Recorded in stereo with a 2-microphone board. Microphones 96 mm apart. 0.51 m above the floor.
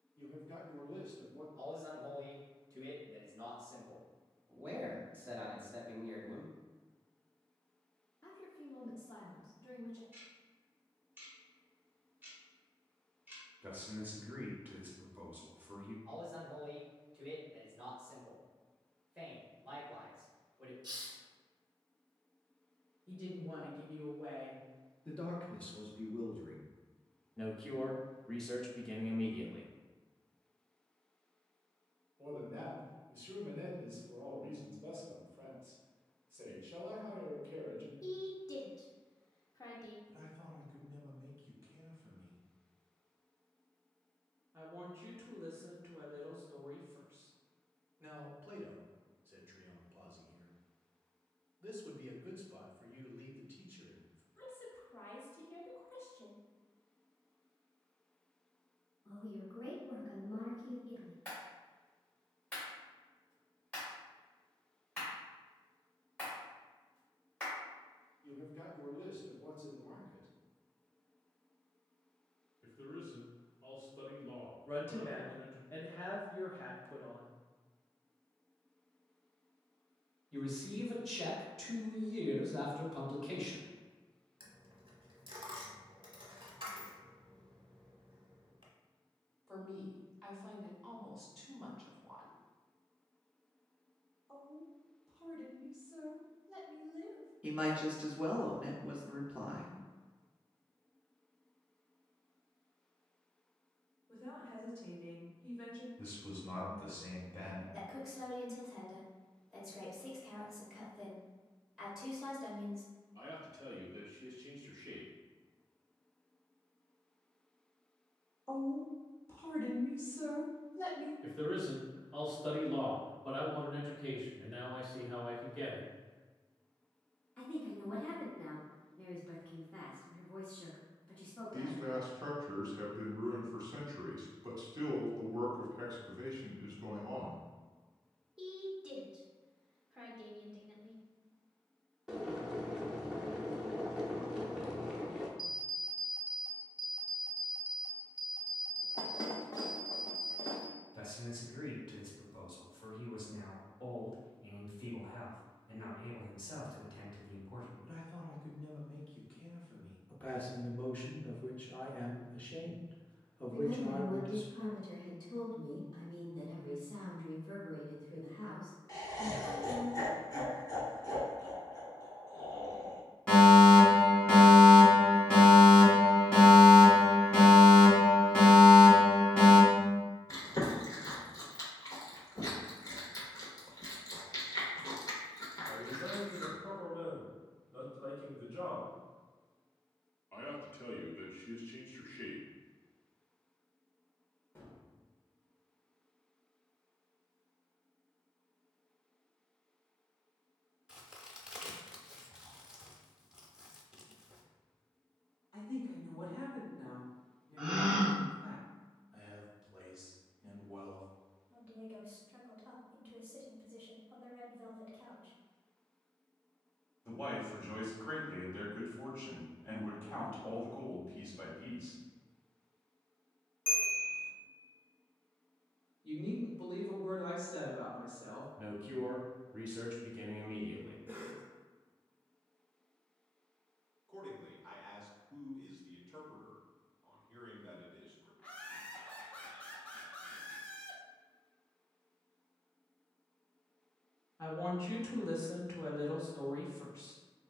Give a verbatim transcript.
You have got your list of what... All is unholy to it that is not simple. Where? Said I, stepping near him. After a few moments' silence, during which I... Decimus agreed to this proposal, for he... All is unholy to it that is not simple. Fame, likewise, would it... He didn't want to give you away. The darkness was bewildering. No cure, research beginning immediately. More than that, Monsieur Manette is, for all reasons, best known France. Say, shall I hire a carriage? He didn't, cried Dean. I thought I could never make you care for me. I want you to listen to a little story first. Now, Plato, said Tryon, pausing here. This would be a good spot for you to leave the teacher in. I'm surprised to hear the question. Oh, your great work on the monarchy of Italy. You have got your list of what's in the market. If there isn't, I'll study law. Run to Madeline and have your hat put on. You receive a check two years after publication. For me, I find it almost too much of one. Oh, pardon me, sir. Let me live. He might just as well own it, was the reply. Without hesitating, he ventured... This was not the same pen. That cooks slowly until tender. Then scrape six carrots and cut thin. Add two sliced onions. I have to tell you that she has changed her shape. Oh, pardon me, sir. Let me... If there isn't, I'll study law, but I want an education, and now I see how I can get it. I think I know what happened now. Mary's breath came fast, and her voice shook, but she spoke These out. Vast structures have been ruined for centuries, but still the work of excavation is going on. He didn't, cried Davy indignantly. Decimus agreed to his proposal, for he was now old and in feeble health, and not able himself to attend to the important. But I thought I could never make you care for me. A passing emotion of which I am ashamed, of which I would... what Dick Parmenter had told me, I mean that every sound reverberated through the house. She has changed her shape. I think I know what happened now. I have place and wealth. Don Diego struggled up into a sitting position on the red velvet couch. The wife rejoiced greatly at their good fortune, and would count all the gold piece by piece. You needn't believe a word I said about myself. No cure, research beginning immediately. Accordingly, I ask who is the interpreter. On hearing that it is... I want you to listen to a little story first.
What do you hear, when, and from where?
0.2 s a man speaking: 25° left (ahead or behind), 1.2 m; by 1.4 s 20° left (ahead or behind), 1.6 m
1.6 s a man speaking: 40° right (ahead or behind), 1.8 m
4.5 s a man speaking: 20° right (ahead or behind), 0.9 m
8.2 s a woman speaking: 25° left (ahead or behind), 0.9 m
10.1 s ticking: 20° right (ahead or behind), 0.9 m
13.6 s a man speaking: 20° right (ahead or behind), 0.7 m
16.1 s a man speaking: 10° right (ahead or behind), 1.6 m
20.8 s a hiss: 45° right (ahead or behind), 0.6 m
23.1 s a woman speaking: 10° right (ahead or behind), 1.7 m
25.1 s a man speaking: 10° left (ahead or behind), 0.9 m
27.4 s a man speaking: 5° left (ahead or behind), 0.7 m
32.2 s a man speaking: 25° right (ahead or behind), 1.3 m
38.0 s a woman speaking: 40° left (ahead or behind), 0.8 m
40.1 s a man speaking: 30° right (ahead or behind), 1.1 m
44.5 s a woman speaking: 25° right (ahead or behind), 0.7 m
48.0 s a man speaking: 25° right (ahead or behind), 0.9 m
54.4 s a woman speaking: 25° left (ahead or behind), 0.8 m
59.0 s a woman speaking: 35° left (ahead or behind), 1.4 m
61.2 s a clap: 10° left (ahead or behind), 1.9 m
68.2 s a man speaking: 25° left (ahead or behind), 1.7 m
72.6 s a man speaking: 30° left (ahead or behind), 1.2 m
74.7 s a woman speaking: 25° left (ahead or behind), 0.7 m
80.3 s a man speaking: 5° left (ahead or behind), 1.6 m
84.4 s a dropped coin: 55° right (ahead or behind), 0.7 m
89.5 s a woman speaking: centre (ahead or behind), 1.1 m
94.3 s a woman speaking: 5° right (ahead or behind), 1.5 m
97.4 s a woman speaking: 15° right (ahead or behind), 0.6 m
104.1 s a woman speaking: 15° left (ahead or behind), 1.7 m
106.0 s a man speaking: 20° left (ahead or behind), 1.2 m
107.7 s a woman speaking: centre (ahead or behind), 1.9 m
113.2 s a man speaking: 40° right (ahead or behind), 1.8 m
118.5 s a woman speaking: 25° left (ahead or behind), 1.3 m
121.2 s a man speaking: 5° left (ahead or behind), 1.8 m
127.4 s a woman speaking: 15° left (ahead or behind), 0.9 m
131.5 s a man speaking: 40° right (ahead or behind), 0.9 m
138.4 s a woman speaking: 10° right (ahead or behind), 1.0 m
142.1 s boiling: 5° right (ahead or behind), 0.6 m
145.4 s an alarm clock: 40° left (ahead or behind), 0.6 m
150.9 s a man speaking: 55° left (ahead or behind), 1.6 m
157.8 s a man speaking: 5° left (ahead or behind), 1.1 m
160.1 s a man speaking: 15° left (ahead or behind), 0.8 m
163.5 s a woman speaking: 45° left (ahead or behind), 1.6 m
168.9 s laughter: 35° left (ahead or behind), 0.8 m
173.3 s a fire alarm: 5° left (ahead or behind), 1.7 m
180.3 s chewing: 40° left (ahead or behind), 0.8 m
185.7 s a man speaking: 20° right (ahead or behind), 1.3 m
190.3 s a man speaking: 20° left (ahead or behind), 0.8 m
194.6 s a gunshot: 20° left (ahead or behind), 0.9 m
200.9 s a crack: 10° right (ahead or behind), 0.6 m
205.5 s a woman speaking: 55° left (ahead or behind), 1.5 m
207.6 s a gasp: 10° right (ahead or behind), 0.7 m
209.1 s a man speaking: 5° right (ahead or behind), 1.4 m
211.5 s a woman speaking: 20° right (ahead or behind), 1.1 m
217.1 s a man speaking: 25° left (ahead or behind), 1.8 m
223.7 s a bell: 15° left (ahead or behind), 1.4 m
226.0 s a woman speaking: 55° left (ahead or behind), 1.2 m
228.6 s a man speaking: 15° right (ahead or behind), 0.9 m
231.1 s a cough: 20° right (ahead or behind), 0.7 m
234.1 s a man speaking: 5° left (ahead or behind), 1.9 m
238.4 s laughter: 15° left (ahead or behind), 0.7 m
244.4 s a woman speaking: 30° left (ahead or behind), 1.1 m